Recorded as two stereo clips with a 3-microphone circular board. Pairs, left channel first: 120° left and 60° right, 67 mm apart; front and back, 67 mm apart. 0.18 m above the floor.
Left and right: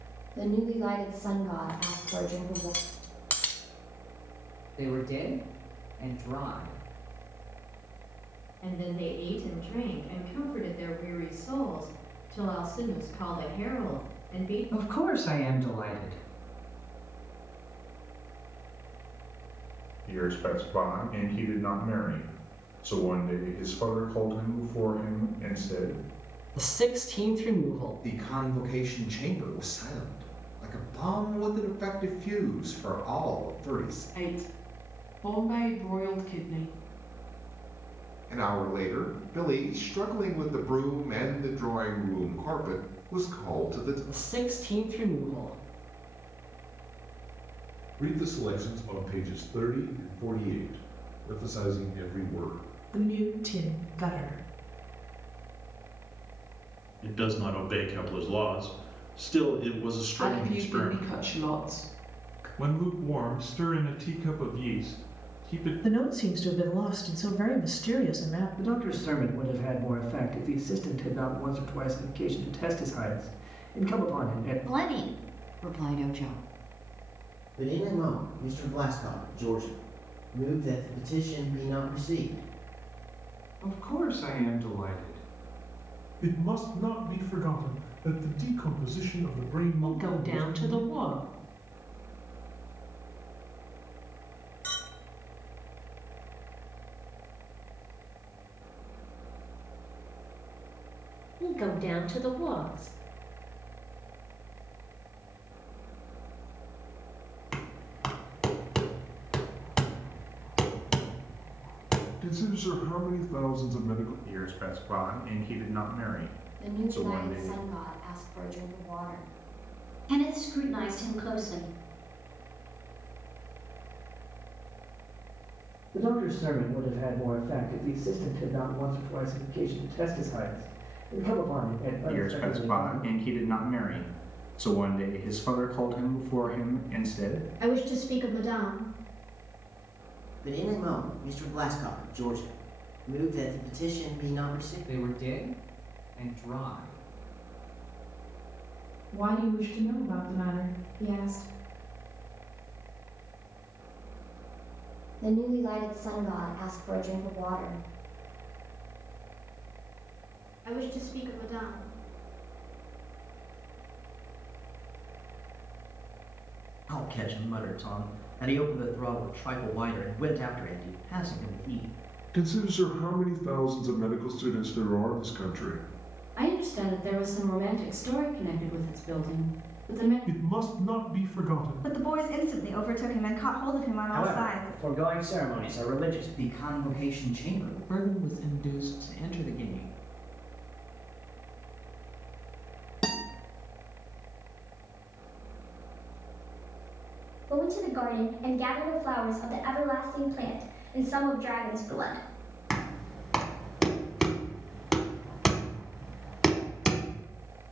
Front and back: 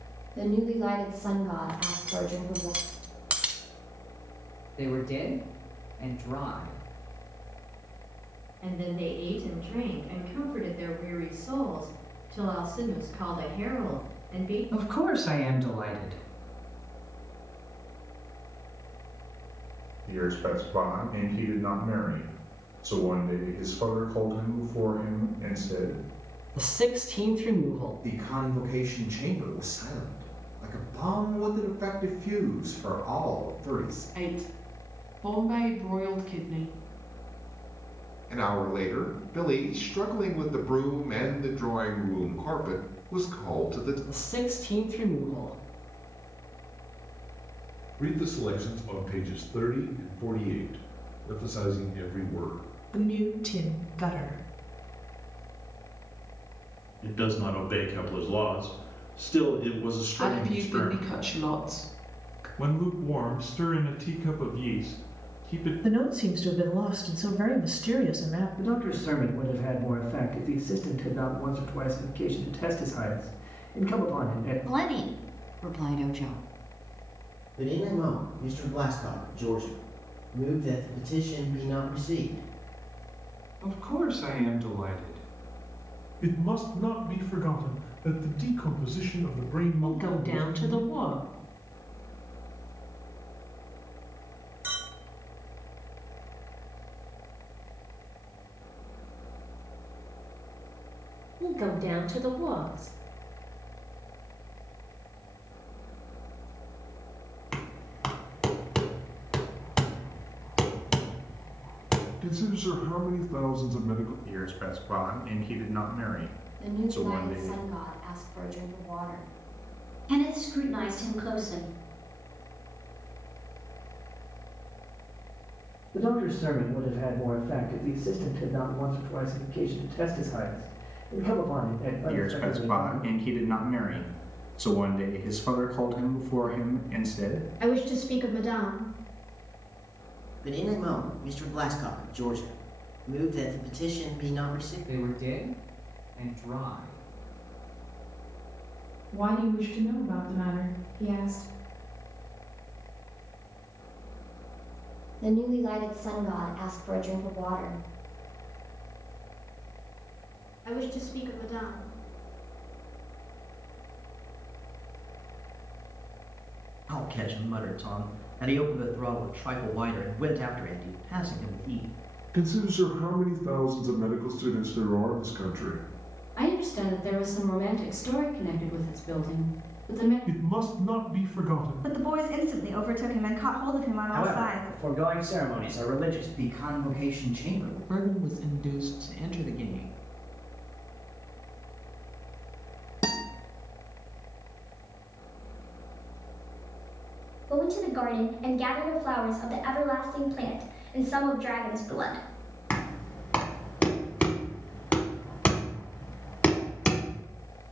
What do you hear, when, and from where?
0.4 s a woman speaking: 95° right, 3.5 m; by 2.7 s 110° right, 4.5 m
1.7 s cutlery clinking: 140° left, 0.6 m
4.8 s a man speaking: 40° right, 4 m
8.6 s a woman speaking: 140° left, 1.7 m
14.7 s a man speaking: 90° left, 1.8 m
20.1 s a man speaking: 175° right, 3.5 m
26.6 s a man speaking: 140° right, 1.1 m
28.0 s a man speaking: 155° right, 2.5 m
34.1 s a woman speaking: 130° left, 1.3 m
38.3 s a man speaking: 60° right, 1.5 m
44.1 s a man speaking: 20° right, 1.3 m
48.0 s a man speaking: 55° right, 3 m
52.9 s a woman speaking: 65° right, 1.3 m
57.0 s a man speaking: 35° left, 2.0 m
60.2 s a woman speaking: 95° right, 1.7 m
62.6 s a man speaking: 20° left, 1.3 m
65.8 s a woman speaking: straight behind, 1.3 m
68.6 s a man speaking: 30° left, 1.9 m
74.7 s a woman speaking: 105° right, 1.0 m
77.6 s a man speaking: 80° right, 4 m
83.6 s a man speaking: 110° left, 1.8 m
86.2 s a man speaking: 65° right, 3.5 m
89.8 s a woman speaking: straight ahead, 1.5 m
94.6 s a clink: 160° left, 1.0 m
101.4 s a woman speaking: 170° right, 3 m
107.5 s knocking: 60° left, 0.7 m
112.2 s a man speaking: 130° left, 1.2 m
114.2 s a man speaking: 105° right, 1.6 m
116.6 s a woman speaking: 120° right, 1.7 m
120.1 s a woman speaking: 125° right, 1.8 m
125.9 s a man speaking: 60° right, 4 m
132.1 s a man speaking: 75° left, 1.3 m
137.6 s a woman speaking: 75° right, 3 m
140.4 s a man speaking: 85° right, 2.5 m
144.9 s a man speaking: 175° right, 2.5 m
149.1 s a woman speaking: 95° right, 4 m
155.2 s a woman speaking: 100° right, 3.5 m
160.7 s a woman speaking: 20° right, 2 m
166.9 s a man speaking: 145° left, 1.3 m
172.3 s a man speaking: 150° right, 2 m
176.4 s a woman speaking: 20° right, 3 m
180.3 s a man speaking: 130° right, 1.1 m
181.8 s a woman speaking: 155° left, 1.3 m
184.1 s a man speaking: 120° right, 3 m
186.4 s a man speaking: 150° left, 1.5 m
187.9 s a woman speaking: 130° left, 1.1 m
193.0 s a guitar: 40° left, 1.0 m
197.5 s a woman speaking: 95° right, 3.5 m
202.7 s knocking: 40° left, 0.9 m